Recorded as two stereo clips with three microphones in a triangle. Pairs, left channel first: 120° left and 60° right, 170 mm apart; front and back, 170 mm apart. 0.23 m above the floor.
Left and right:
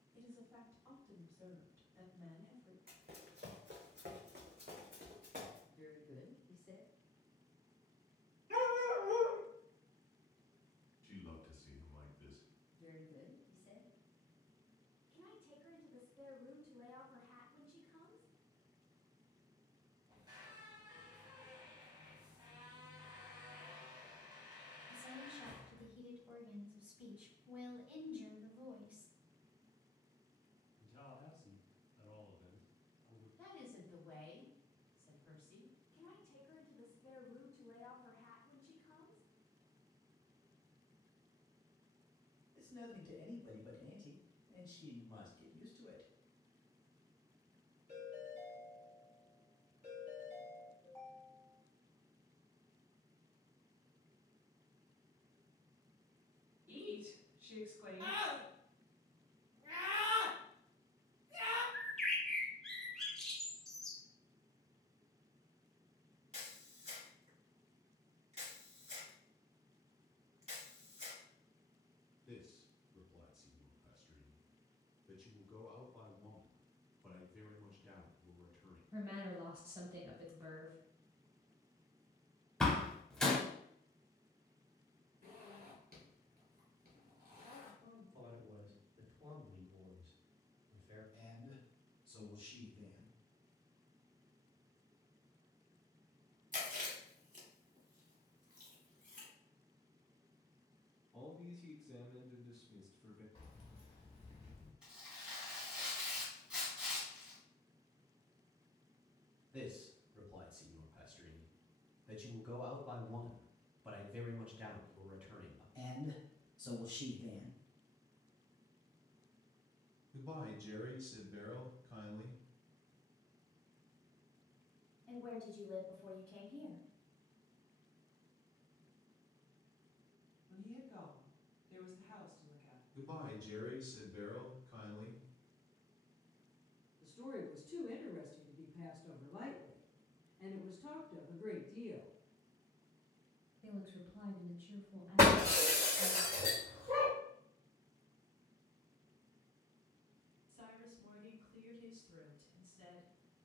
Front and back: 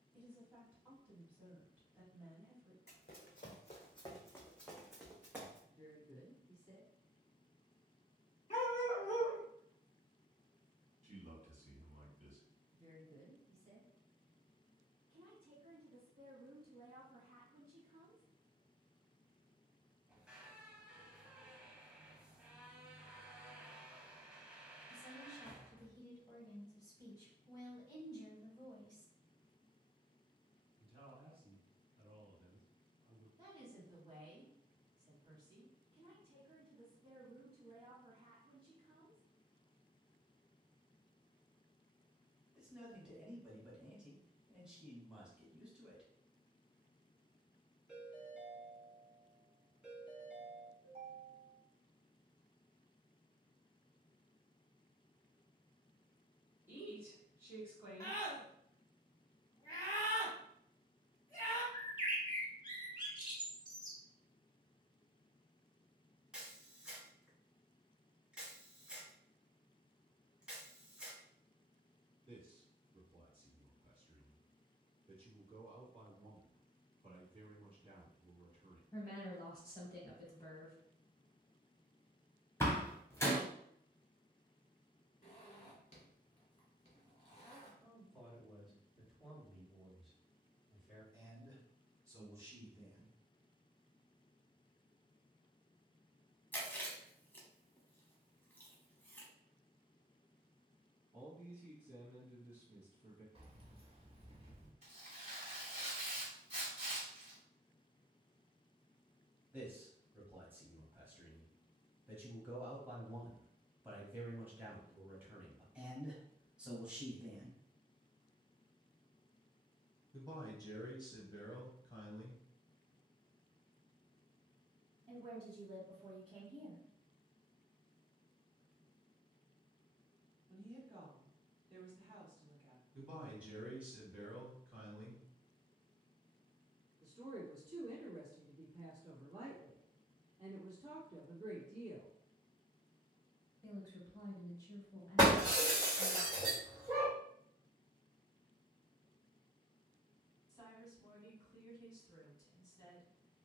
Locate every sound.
0.1 s a woman speaking: 115° right, 1.4 m
2.9 s running footsteps: 25° right, 0.9 m; by 5.6 s 105° right, 1.4 m
5.7 s a woman speaking: 155° right, 1.8 m
8.5 s a dog barking: 50° right, 0.7 m
11.0 s a man speaking: 175° right, 1.6 m
12.7 s a woman speaking: 150° left, 1.7 m
15.1 s a woman speaking: 130° right, 1.6 m
20.1 s a squeak: 100° right, 0.7 m
24.9 s a woman speaking: 5° left, 1.1 m
30.8 s a man speaking: 145° left, 1.6 m
33.4 s a woman speaking: straight behind, 1.1 m
35.9 s a woman speaking: 175° left, 1.1 m
42.5 s a man speaking: 100° left, 1.1 m
47.9 s a ringtone: 95° right, 1.4 m
50.8 s a ringtone: 170° right, 0.8 m
56.7 s a woman speaking: 125° right, 1.5 m
58.0 s a scream: 45° right, 1.0 m
61.7 s a bird: 35° left, 0.7 m
66.3 s a camera shutter: 95° right, 1.4 m
72.3 s a man speaking: 145° right, 1.8 m
78.9 s a woman speaking: 35° right, 1.0 m
82.6 s a door slam: 40° left, 0.8 m
85.2 s a zipper: 45° right, 1.3 m
87.8 s a man speaking: 90° right, 2.0 m
91.1 s a man speaking: 125° left, 1.4 m
96.5 s chewing: 75° right, 0.9 m
101.1 s a man speaking: 150° right, 1.5 m
103.3 s keys jangling: 150° left, 0.9 m
104.8 s tearing paper: 140° right, 2.0 m
109.5 s a man speaking: 125° right, 0.9 m
115.8 s a man speaking: 105° left, 1.1 m
120.1 s a man speaking: 20° right, 1.0 m
125.1 s a woman speaking: 165° right, 1.2 m
130.5 s a woman speaking: 135° left, 1.2 m
132.9 s a man speaking: 105° right, 1.7 m
137.0 s a woman speaking: 150° right, 1.8 m
143.6 s a woman speaking: 10° right, 1.0 m
145.2 s breaking glass: 110° right, 2.0 m
150.5 s a woman speaking: 65° right, 1.3 m